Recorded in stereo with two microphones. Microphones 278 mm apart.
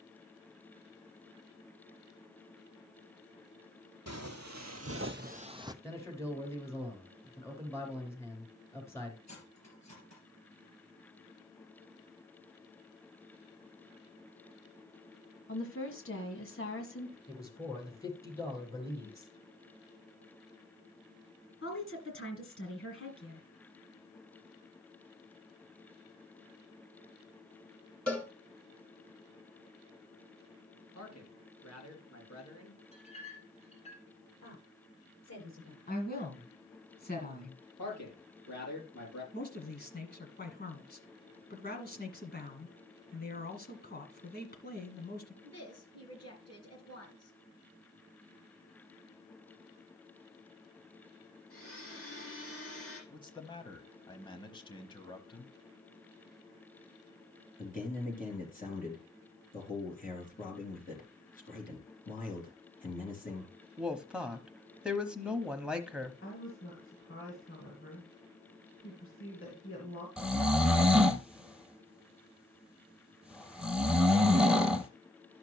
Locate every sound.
4.1 s footsteps: 70° right (ahead or behind), 0.7 m; by 5.7 s 15° right (ahead or behind), 0.7 m
5.8 s a man speaking: 10° left (ahead or behind), 3.5 m
9.3 s cutlery clinking: 75° left (ahead or behind), 3 m
15.5 s a woman speaking: 50° left (ahead or behind), 1.8 m
17.3 s a man speaking: 10° left (ahead or behind), 4 m
21.6 s a woman speaking: 50° left (ahead or behind), 3 m
28.1 s a cowbell: 5° left (ahead or behind), 4 m
30.9 s a man speaking: 65° left (ahead or behind), 2.5 m
32.9 s a clink: 20° left (ahead or behind), 4 m
34.4 s a woman speaking: 70° left (ahead or behind), 5.5 m
35.9 s a woman speaking: 35° left (ahead or behind), 2 m
37.8 s a man speaking: 80° left, 5 m
39.3 s a man speaking: 35° left (ahead or behind), 1.8 m
45.4 s a woman speaking: 65° left (ahead or behind), 4 m
51.5 s a blender: 55° left (ahead or behind), 5.5 m
53.1 s a man speaking: 15° left (ahead or behind), 1.2 m
57.6 s a man speaking: 30° left (ahead or behind), 3.5 m
63.8 s a woman speaking: 5° right (ahead or behind), 1.1 m
66.2 s a woman speaking: 50° left (ahead or behind), 2.5 m
70.2 s snoring: 5° right (ahead or behind), 1.1 m